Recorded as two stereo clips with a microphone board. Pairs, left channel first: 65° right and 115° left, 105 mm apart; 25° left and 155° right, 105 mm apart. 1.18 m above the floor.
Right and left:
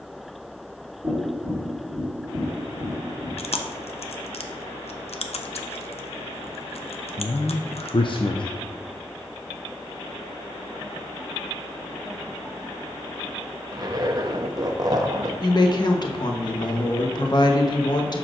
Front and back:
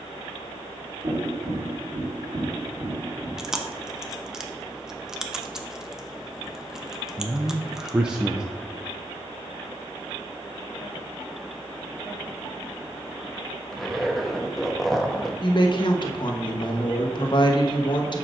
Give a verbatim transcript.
Christmas. You may count upon me, my lord, provided you want to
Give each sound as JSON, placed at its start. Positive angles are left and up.
{"t": 1.0, "sound": "tapping", "azimuth_deg": 175, "distance_m": 4.0}
{"t": 3.4, "sound": "chewing", "azimuth_deg": -75, "distance_m": 0.7}
{"t": 7.2, "sound": "a man speaking", "azimuth_deg": -80, "distance_m": 0.6}
{"t": 13.7, "sound": "a zipper", "azimuth_deg": 110, "distance_m": 0.8}
{"t": 15.4, "sound": "a woman speaking", "azimuth_deg": -20, "distance_m": 1.1}